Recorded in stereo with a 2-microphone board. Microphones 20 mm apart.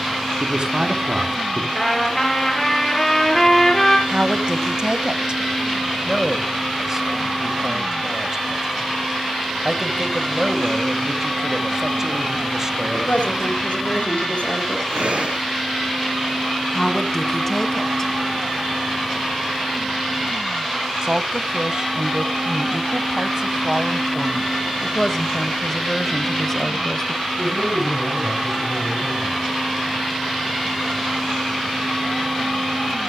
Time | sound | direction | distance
0.4 | a man speaking | 45° right (ahead or behind) | 3 m
1.8 | a trumpet | 20° left (ahead or behind) | 4.5 m
4.1 | a woman speaking | 45° right (ahead or behind) | 1.3 m
6.0 | a man speaking | 25° right (ahead or behind) | 1.6 m
12.9 | a woman speaking | 75° left (ahead or behind) | 5.5 m
14.9 | breathing | 70° right (ahead or behind) | 3 m
16.7 | a woman speaking | 15° left (ahead or behind) | 2.0 m
21.0 | a woman speaking | 35° right (ahead or behind) | 1.3 m
24.8 | a woman speaking | 20° left (ahead or behind) | 1.2 m
27.3 | a man speaking | 5° right (ahead or behind) | 7.5 m